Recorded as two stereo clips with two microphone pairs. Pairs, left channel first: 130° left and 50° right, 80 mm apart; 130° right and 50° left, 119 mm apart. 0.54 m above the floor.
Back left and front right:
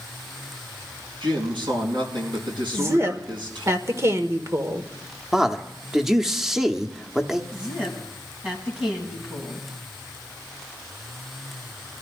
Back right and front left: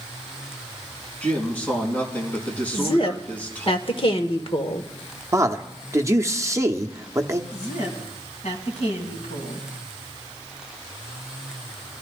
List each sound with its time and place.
1.2 s a man speaking: 50° right, 4 m
2.7 s a woman speaking: 95° right, 1.3 m
5.3 s a man speaking: 30° left, 0.9 m
7.5 s a woman speaking: 130° right, 4 m